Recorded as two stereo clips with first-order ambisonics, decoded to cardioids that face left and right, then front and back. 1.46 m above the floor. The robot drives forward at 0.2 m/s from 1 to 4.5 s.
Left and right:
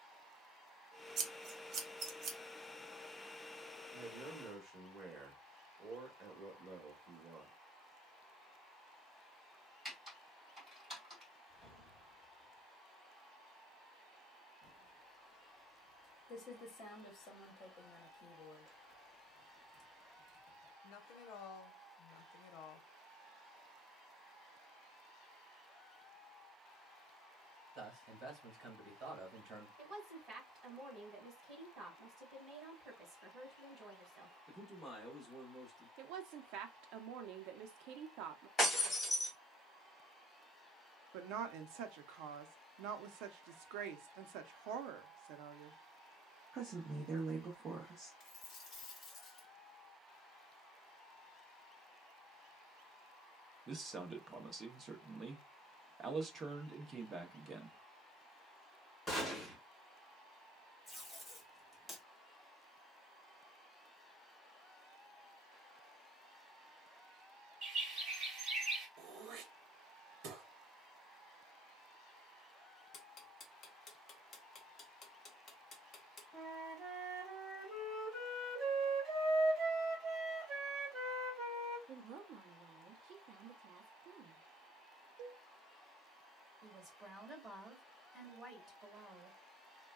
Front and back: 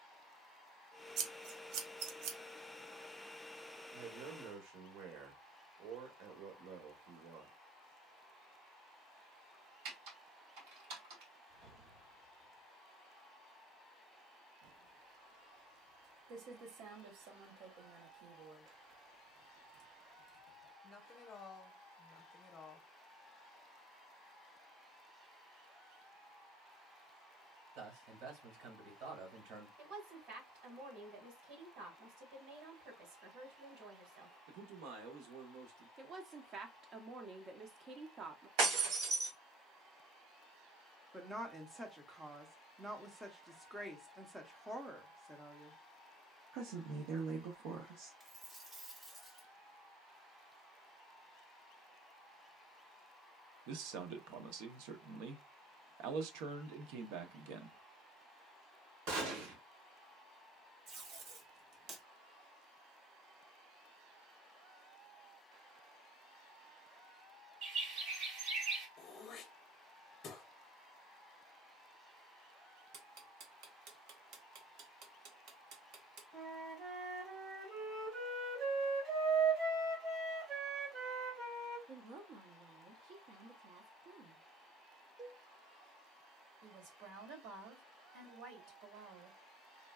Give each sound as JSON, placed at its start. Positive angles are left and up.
{"t": 1.2, "sound": "scissors", "azimuth_deg": -140, "distance_m": 0.5}
{"t": 3.9, "sound": "a man speaking", "azimuth_deg": -150, "distance_m": 1.1}
{"t": 9.8, "sound": "typing on a keyboard", "azimuth_deg": 180, "distance_m": 3.0}
{"t": 11.5, "sound": "a whoosh", "azimuth_deg": 160, "distance_m": 1.4}
{"t": 14.6, "sound": "typing on a keyboard", "azimuth_deg": 150, "distance_m": 1.2}
{"t": 20.8, "sound": "a woman speaking", "azimuth_deg": 75, "distance_m": 0.8}
{"t": 27.8, "sound": "a man speaking", "azimuth_deg": -145, "distance_m": 1.6}
{"t": 29.8, "sound": "a woman speaking", "azimuth_deg": -155, "distance_m": 2.0}
{"t": 34.5, "sound": "a man speaking", "azimuth_deg": 180, "distance_m": 1.2}
{"t": 36.0, "sound": "a woman speaking", "azimuth_deg": -115, "distance_m": 0.7}
{"t": 38.6, "sound": "breaking glass", "azimuth_deg": 170, "distance_m": 2.0}
{"t": 41.1, "sound": "a woman speaking", "azimuth_deg": -95, "distance_m": 0.7}
{"t": 46.5, "sound": "a woman speaking", "azimuth_deg": -155, "distance_m": 0.7}
{"t": 48.2, "sound": "a dropped coin", "azimuth_deg": 120, "distance_m": 1.1}
{"t": 53.7, "sound": "a man speaking", "azimuth_deg": -160, "distance_m": 0.7}
{"t": 59.1, "sound": "a gunshot", "azimuth_deg": 170, "distance_m": 2.5}
{"t": 60.9, "sound": "tape being pulled", "azimuth_deg": -175, "distance_m": 1.1}
{"t": 67.6, "sound": "a bird", "azimuth_deg": -150, "distance_m": 1.5}
{"t": 69.0, "sound": "throat clearing", "azimuth_deg": -60, "distance_m": 0.9}
{"t": 72.9, "sound": "ticking", "azimuth_deg": 150, "distance_m": 0.9}
{"t": 76.3, "sound": "a flute", "azimuth_deg": -135, "distance_m": 1.6}
{"t": 81.9, "sound": "a woman speaking", "azimuth_deg": -135, "distance_m": 0.7}
{"t": 85.2, "sound": "a cowbell", "azimuth_deg": -90, "distance_m": 0.7}
{"t": 86.6, "sound": "a woman speaking", "azimuth_deg": -160, "distance_m": 2.5}